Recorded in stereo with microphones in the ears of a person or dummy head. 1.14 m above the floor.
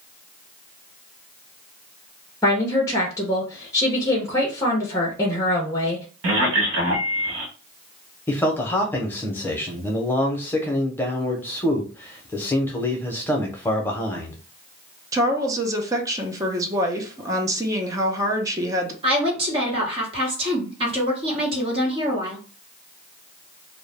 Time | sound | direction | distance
2.4 | a woman speaking | 15° left (ahead or behind) | 0.7 m
6.2 | a man speaking | 85° right | 1.1 m
8.3 | a man speaking | 10° left (ahead or behind) | 0.6 m
15.1 | a woman speaking | 20° right (ahead or behind) | 0.6 m
19.0 | a woman speaking | 35° right (ahead or behind) | 1.2 m